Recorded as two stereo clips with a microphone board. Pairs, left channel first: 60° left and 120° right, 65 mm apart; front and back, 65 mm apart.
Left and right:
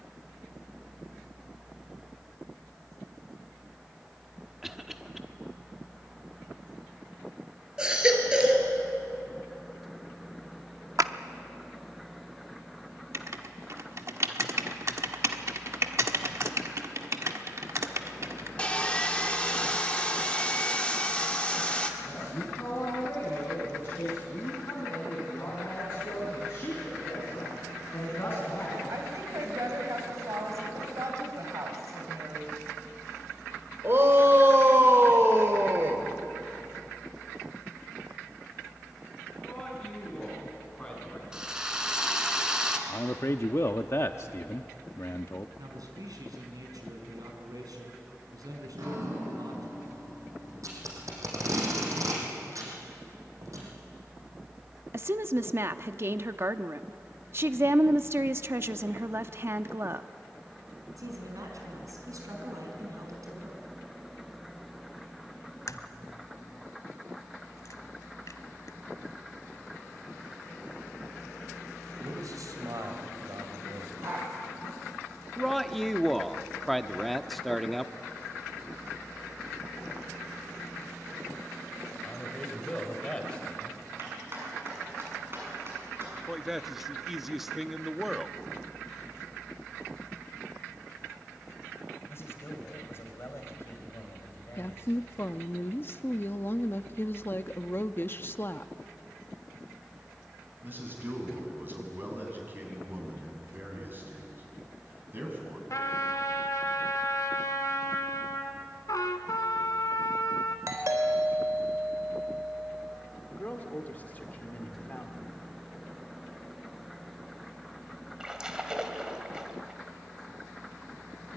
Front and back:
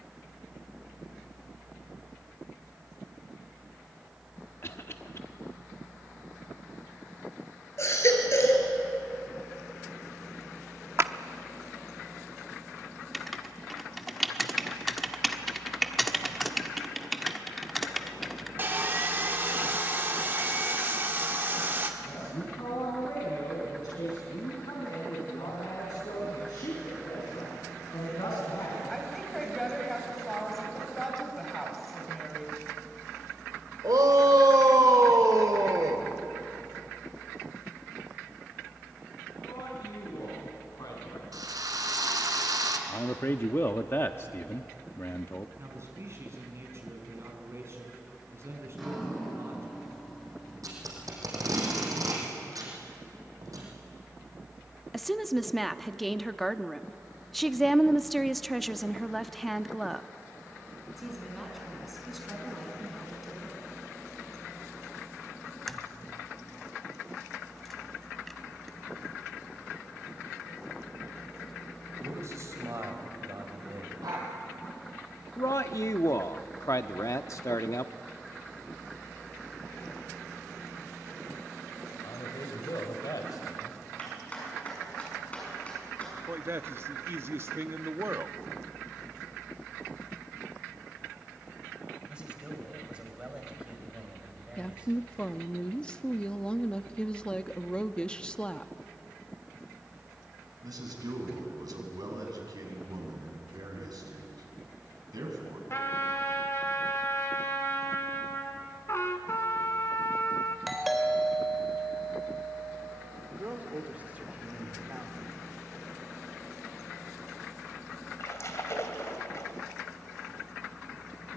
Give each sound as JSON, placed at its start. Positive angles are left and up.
{"t": 4.6, "sound": "a cough", "azimuth_deg": -35, "distance_m": 1.3}
{"t": 7.8, "sound": "a baby crying", "azimuth_deg": -45, "distance_m": 3.5}
{"t": 11.0, "sound": "a clap", "azimuth_deg": -140, "distance_m": 0.8}
{"t": 13.1, "sound": "writing", "azimuth_deg": -90, "distance_m": 1.5}
{"t": 18.6, "sound": "sawing", "azimuth_deg": 130, "distance_m": 2.0}
{"t": 22.0, "sound": "a man speaking", "azimuth_deg": 5, "distance_m": 5.5}
{"t": 28.9, "sound": "a woman speaking", "azimuth_deg": -90, "distance_m": 4.0}
{"t": 33.8, "sound": "a shout", "azimuth_deg": -170, "distance_m": 2.0}
{"t": 39.4, "sound": "a man speaking", "azimuth_deg": -15, "distance_m": 7.5}
{"t": 41.3, "sound": "a drill", "azimuth_deg": 160, "distance_m": 3.0}
{"t": 42.9, "sound": "a man speaking", "azimuth_deg": 40, "distance_m": 0.7}
{"t": 45.6, "sound": "a man speaking", "azimuth_deg": -135, "distance_m": 5.5}
{"t": 48.6, "sound": "dripping", "azimuth_deg": -90, "distance_m": 8.0}
{"t": 50.6, "sound": "tape being pulled", "azimuth_deg": -155, "distance_m": 5.5}
{"t": 54.9, "sound": "a woman speaking", "azimuth_deg": -90, "distance_m": 0.8}
{"t": 61.0, "sound": "a woman speaking", "azimuth_deg": -90, "distance_m": 5.5}
{"t": 65.7, "sound": "a crack", "azimuth_deg": 85, "distance_m": 1.2}
{"t": 72.0, "sound": "a man speaking", "azimuth_deg": -140, "distance_m": 4.0}
{"t": 74.0, "sound": "a dog barking", "azimuth_deg": -165, "distance_m": 8.0}
{"t": 75.4, "sound": "a man speaking", "azimuth_deg": -30, "distance_m": 0.9}
{"t": 82.0, "sound": "a man speaking", "azimuth_deg": -15, "distance_m": 3.0}
{"t": 84.0, "sound": "a clap", "azimuth_deg": -70, "distance_m": 7.0}
{"t": 86.3, "sound": "a man speaking", "azimuth_deg": 155, "distance_m": 0.7}
{"t": 92.1, "sound": "a man speaking", "azimuth_deg": 105, "distance_m": 4.0}
{"t": 94.6, "sound": "a woman speaking", "azimuth_deg": 65, "distance_m": 0.7}
{"t": 100.6, "sound": "a man speaking", "azimuth_deg": -175, "distance_m": 6.0}
{"t": 105.7, "sound": "a trumpet", "azimuth_deg": 40, "distance_m": 2.5}
{"t": 108.9, "sound": "a trumpet", "azimuth_deg": 45, "distance_m": 1.5}
{"t": 110.7, "sound": "a doorbell", "azimuth_deg": -90, "distance_m": 3.0}
{"t": 113.3, "sound": "a man speaking", "azimuth_deg": 120, "distance_m": 2.5}
{"t": 118.2, "sound": "a splash", "azimuth_deg": -40, "distance_m": 2.0}